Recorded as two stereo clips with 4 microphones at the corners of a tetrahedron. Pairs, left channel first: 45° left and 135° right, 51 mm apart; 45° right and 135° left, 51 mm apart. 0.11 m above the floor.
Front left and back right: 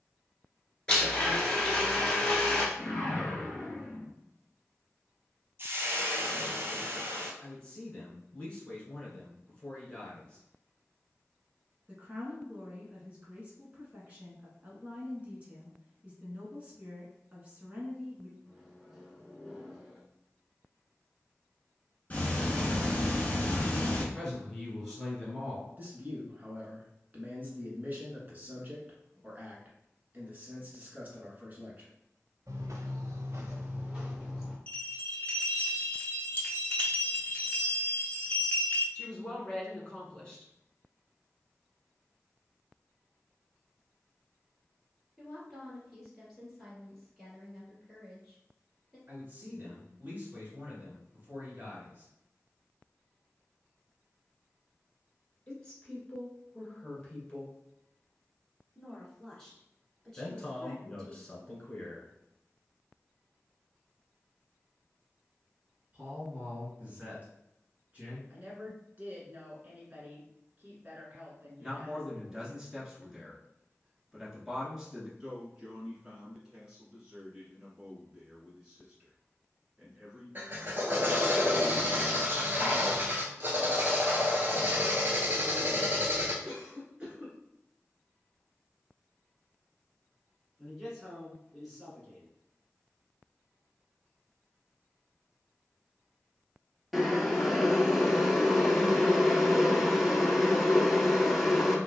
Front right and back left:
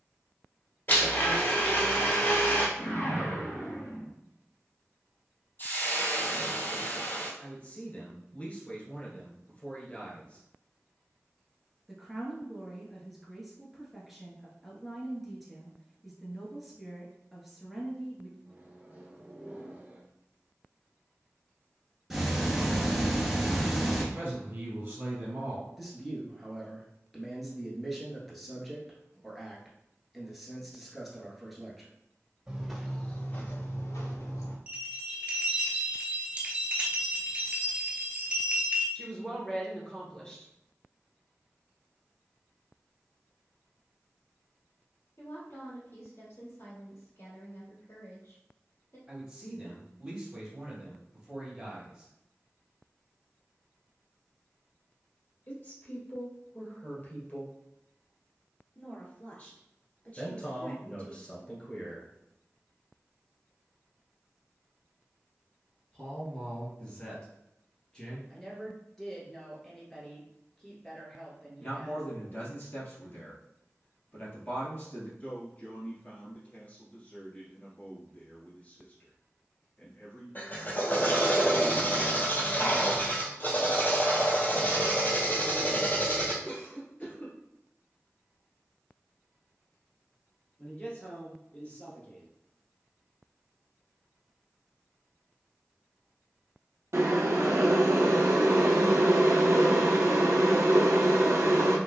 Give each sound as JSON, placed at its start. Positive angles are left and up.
{"t": 0.9, "sound": "a blender", "azimuth_deg": -20, "distance_m": 1.2}
{"t": 2.8, "sound": "a whoosh", "azimuth_deg": -30, "distance_m": 1.5}
{"t": 5.6, "sound": "frying", "azimuth_deg": -95, "distance_m": 0.7}
{"t": 7.4, "sound": "a man speaking", "azimuth_deg": -10, "distance_m": 1.4}
{"t": 11.9, "sound": "a woman speaking", "azimuth_deg": -140, "distance_m": 1.2}
{"t": 18.4, "sound": "a microwave", "azimuth_deg": 140, "distance_m": 1.2}
{"t": 22.1, "sound": "ticking", "azimuth_deg": 55, "distance_m": 1.6}
{"t": 24.1, "sound": "a man speaking", "azimuth_deg": 140, "distance_m": 1.7}
{"t": 25.8, "sound": "a man speaking", "azimuth_deg": -135, "distance_m": 1.2}
{"t": 32.5, "sound": "footsteps", "azimuth_deg": -150, "distance_m": 1.1}
{"t": 34.7, "sound": "a bell", "azimuth_deg": 85, "distance_m": 0.6}
{"t": 39.0, "sound": "a woman speaking", "azimuth_deg": 5, "distance_m": 1.1}
{"t": 45.2, "sound": "a woman speaking", "azimuth_deg": -40, "distance_m": 1.9}
{"t": 49.1, "sound": "a man speaking", "azimuth_deg": -155, "distance_m": 1.8}
{"t": 55.5, "sound": "a woman speaking", "azimuth_deg": -20, "distance_m": 1.6}
{"t": 58.8, "sound": "a woman speaking", "azimuth_deg": -30, "distance_m": 1.3}
{"t": 60.2, "sound": "a man speaking", "azimuth_deg": -5, "distance_m": 1.3}
{"t": 65.9, "sound": "a man speaking", "azimuth_deg": -105, "distance_m": 2.0}
{"t": 68.3, "sound": "a woman speaking", "azimuth_deg": -120, "distance_m": 1.2}
{"t": 71.6, "sound": "a man speaking", "azimuth_deg": -55, "distance_m": 1.5}
{"t": 75.2, "sound": "a man speaking", "azimuth_deg": -60, "distance_m": 1.3}
{"t": 80.3, "sound": "a drill", "azimuth_deg": -90, "distance_m": 0.8}
{"t": 86.4, "sound": "a cough", "azimuth_deg": -85, "distance_m": 1.6}
{"t": 90.6, "sound": "a man speaking", "azimuth_deg": -50, "distance_m": 1.7}
{"t": 96.9, "sound": "boiling", "azimuth_deg": 135, "distance_m": 0.8}